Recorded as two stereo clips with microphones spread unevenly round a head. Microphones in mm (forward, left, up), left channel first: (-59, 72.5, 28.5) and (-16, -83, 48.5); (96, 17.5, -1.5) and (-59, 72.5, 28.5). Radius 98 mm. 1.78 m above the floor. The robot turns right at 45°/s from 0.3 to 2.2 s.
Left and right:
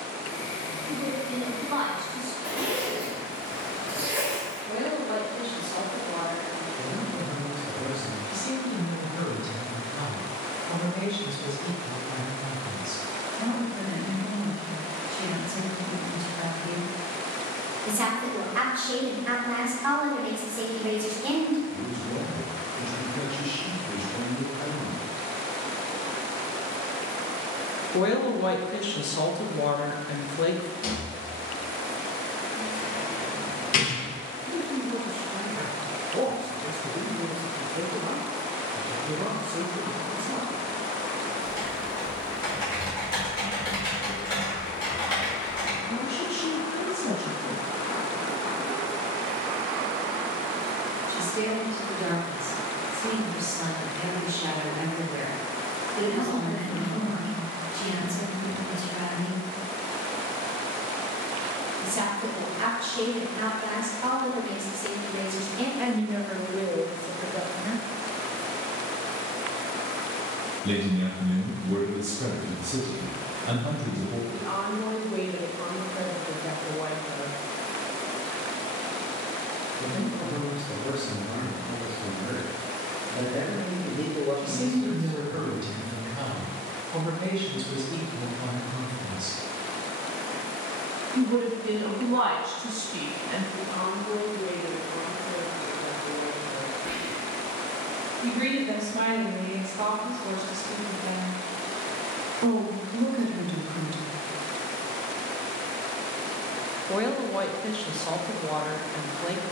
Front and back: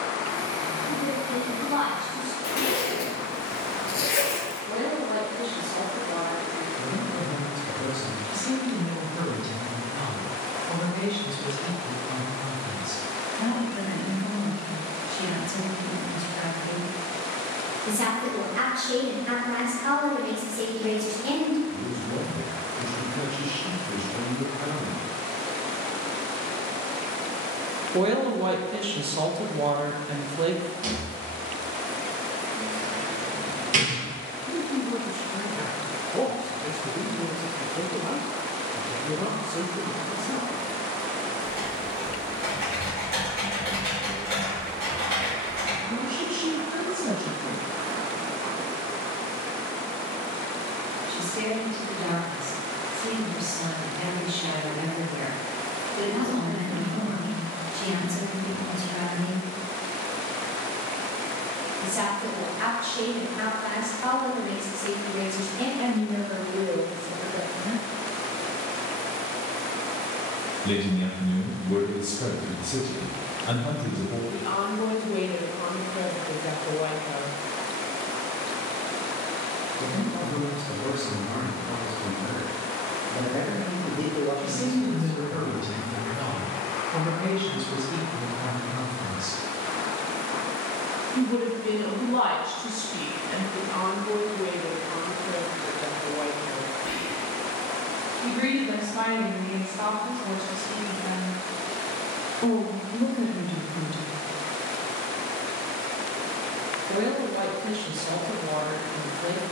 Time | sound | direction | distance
0.9 | a woman speaking | straight behind | 1.1 m
2.4 | a zipper | 10° left | 0.7 m
4.7 | a woman speaking | 150° left | 2.0 m
6.8 | a man speaking | 15° left | 0.6 m
8.2 | a woman speaking | 105° left | 1.9 m
13.4 | a woman speaking | 10° right | 1.2 m
17.9 | a woman speaking | 155° right | 1.3 m
21.7 | a man speaking | 165° left | 1.6 m
27.9 | a woman speaking | 120° left | 0.5 m
30.8 | a rattle | 140° left | 0.5 m
34.5 | a man speaking | 115° right | 0.8 m
41.4 | typing on a keyboard | 170° left | 1.7 m
45.8 | a woman speaking | 125° left | 1.3 m
51.1 | a woman speaking | 145° right | 1.1 m
56.1 | a woman speaking | 110° left | 1.9 m
61.8 | a woman speaking | 125° right | 1.1 m
65.8 | a woman speaking | 150° right | 0.6 m
70.6 | a man speaking | 85° right | 0.9 m
74.3 | a woman speaking | 15° left | 0.5 m
79.8 | a man speaking | 55° left | 0.9 m
84.4 | a woman speaking | 125° right | 1.0 m
91.2 | a woman speaking | 65° right | 0.6 m
93.5 | a woman speaking | 65° left | 0.7 m
96.8 | whispering | 25° right | 0.8 m
98.2 | a woman speaking | 120° right | 1.0 m
102.4 | a woman speaking | 80° right | 0.5 m
106.9 | a woman speaking | 165° right | 0.5 m